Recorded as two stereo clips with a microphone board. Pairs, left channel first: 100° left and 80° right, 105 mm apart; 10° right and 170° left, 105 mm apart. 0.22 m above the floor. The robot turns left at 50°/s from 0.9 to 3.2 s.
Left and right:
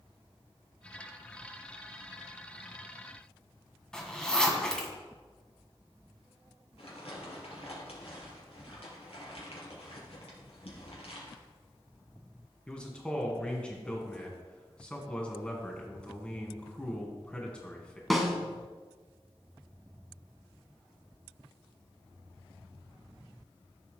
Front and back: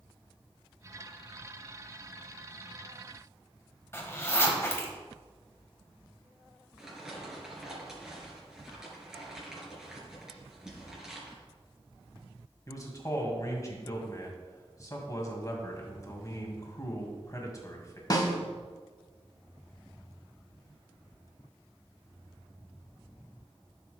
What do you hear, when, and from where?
3.9 s a zipper: 25° left, 1.7 m
6.8 s crumpling: 85° left, 3 m
12.7 s a man speaking: 25° left, 2 m
18.1 s a snare drum: 10° left, 1.3 m